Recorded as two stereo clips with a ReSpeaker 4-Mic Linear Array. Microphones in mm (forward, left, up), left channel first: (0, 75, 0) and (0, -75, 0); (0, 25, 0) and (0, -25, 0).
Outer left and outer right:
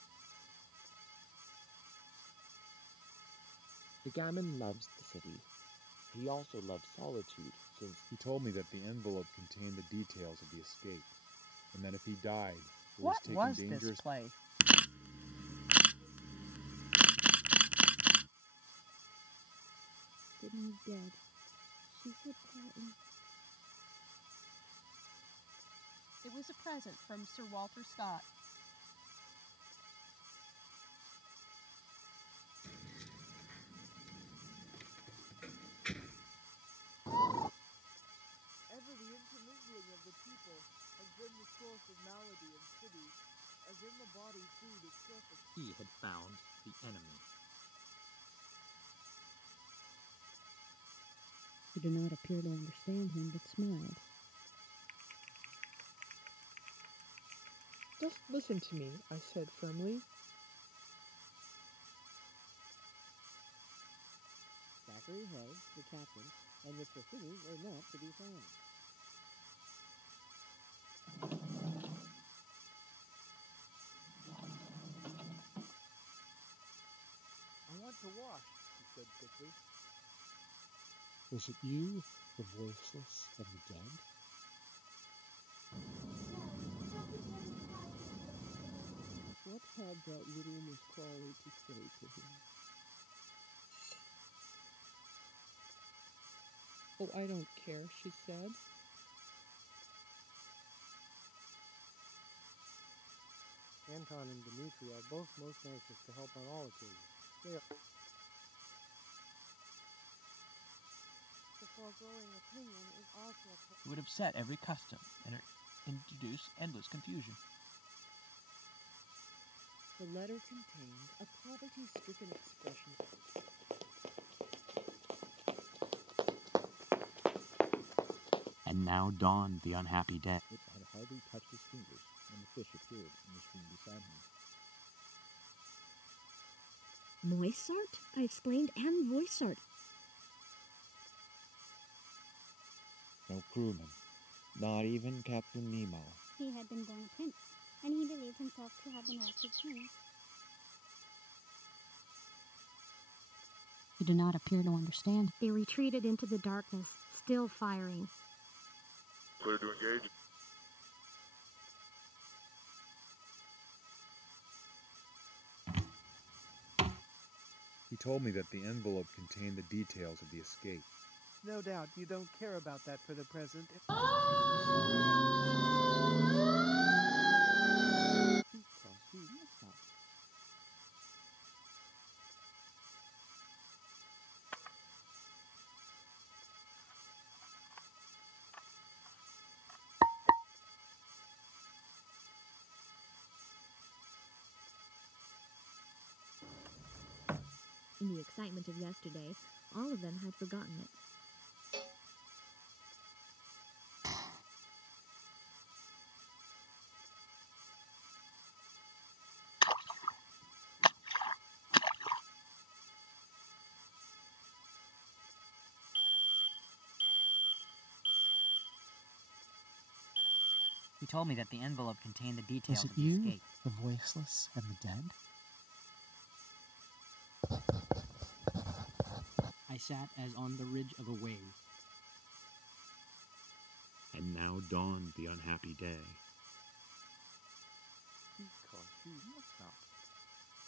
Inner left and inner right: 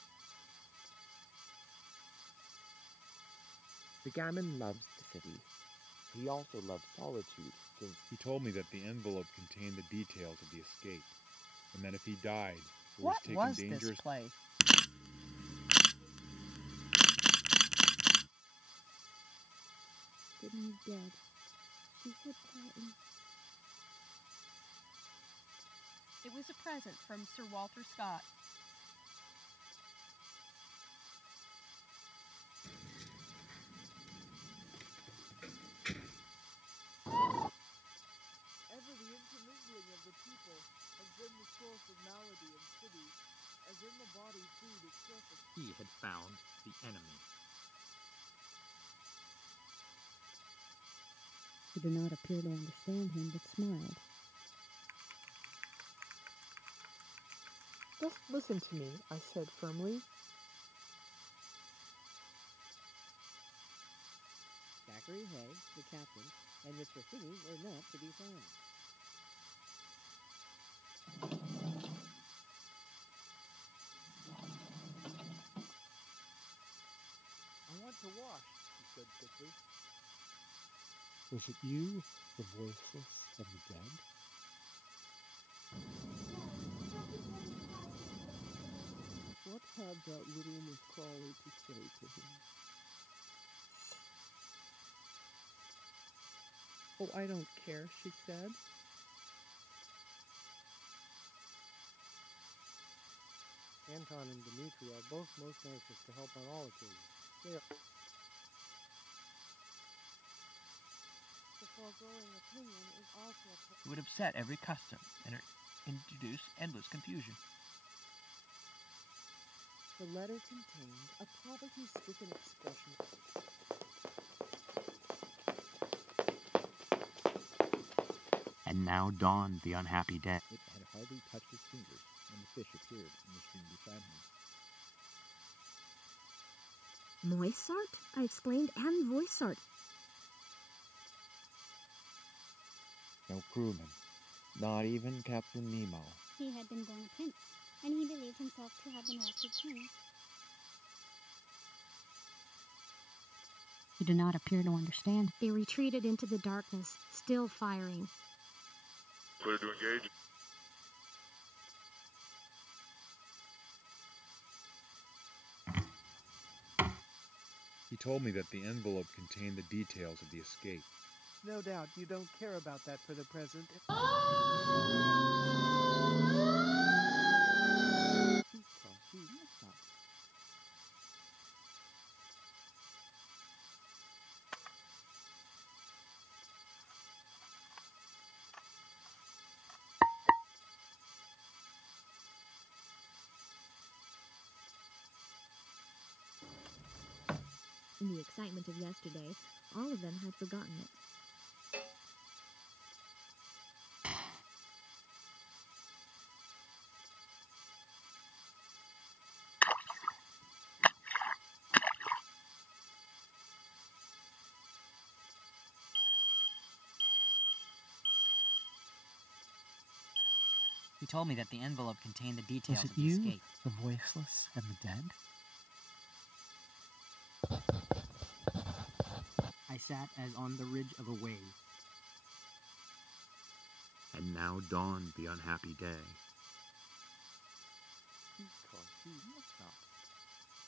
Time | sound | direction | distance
4.0 | a woman speaking | 35° left (ahead or behind) | ?
8.1 | a man speaking | 25° right (ahead or behind) | ?
13.0 | a woman speaking | 10° right (ahead or behind) | ?
14.6 | a camera shutter | 10° right (ahead or behind) | ?
20.4 | a woman speaking | 55° right (ahead or behind) | ?
26.2 | a woman speaking | 30° left (ahead or behind) | ?
32.6 | keys jangling | 5° left (ahead or behind) | ?
37.1 | a bird | 25° left (ahead or behind) | ?
38.7 | a woman speaking | 15° left (ahead or behind) | ?
45.6 | a man speaking | 35° left (ahead or behind) | ?
51.8 | a woman speaking | 70° left (ahead or behind) | ?
54.9 | typing on a keyboard | 55° right (ahead or behind) | ?
58.0 | a woman speaking | 80° right | ?
64.8 | a man speaking | 35° right (ahead or behind) | ?
71.1 | a drawer | 10° right (ahead or behind) | ?
77.7 | a man speaking | 15° left (ahead or behind) | ?
81.3 | a man speaking | 40° left (ahead or behind) | ?
85.7 | a child speaking | 10° right (ahead or behind) | ?
89.5 | a woman speaking | 55° left (ahead or behind) | ?
93.7 | cutlery clinking | 70° left (ahead or behind) | ?
97.0 | a woman speaking | 45° right (ahead or behind) | ?
103.9 | a man speaking | 20° left (ahead or behind) | ?
107.7 | a thud | 25° right (ahead or behind) | ?
111.6 | a woman speaking | centre (ahead or behind) | ?
113.8 | a man speaking | 35° left (ahead or behind) | ?
120.0 | a woman speaking | 75° right (ahead or behind) | ?
122.0 | running footsteps | 60° right (ahead or behind) | ?
128.7 | a man speaking | 35° right (ahead or behind) | ?
130.5 | a man speaking | 35° left (ahead or behind) | ?
137.2 | a woman speaking | 60° left (ahead or behind) | ?
143.3 | a man speaking | 50° left (ahead or behind) | ?
146.4 | a woman speaking | 15° left (ahead or behind) | ?
148.9 | a bird | 15° right (ahead or behind) | ?
154.0 | a woman speaking | 30° left (ahead or behind) | ?
155.4 | a woman speaking | 10° left (ahead or behind) | ?
159.4 | a man speaking | 30° right (ahead or behind) | ?
165.7 | a cupboard door | 45° right (ahead or behind) | ?
167.9 | a man speaking | 20° left (ahead or behind) | ?
171.4 | a man speaking | centre (ahead or behind) | ?
173.9 | a siren | 10° left (ahead or behind) | ?
178.5 | a man speaking | 30° right (ahead or behind) | ?
184.5 | a camera shutter | 10° left (ahead or behind) | ?
190.0 | frying | 35° right (ahead or behind) | ?
196.4 | a sliding door | 15° right (ahead or behind) | ?
198.0 | a woman speaking | centre (ahead or behind) | ?
201.7 | a cowbell | 35° right (ahead or behind) | ?
204.0 | a gunshot | 25° right (ahead or behind) | ?
209.6 | a splash | 35° left (ahead or behind) | ?
215.9 | a fire alarm | 35° left (ahead or behind) | ?
221.0 | a man speaking | 15° left (ahead or behind) | ?
222.7 | a man speaking | 35° right (ahead or behind) | ?
227.4 | writing | 25° right (ahead or behind) | ?
229.7 | a man speaking | 50° right (ahead or behind) | ?
234.1 | a man speaking | 60° right (ahead or behind) | ?
238.4 | a man speaking | centre (ahead or behind) | ?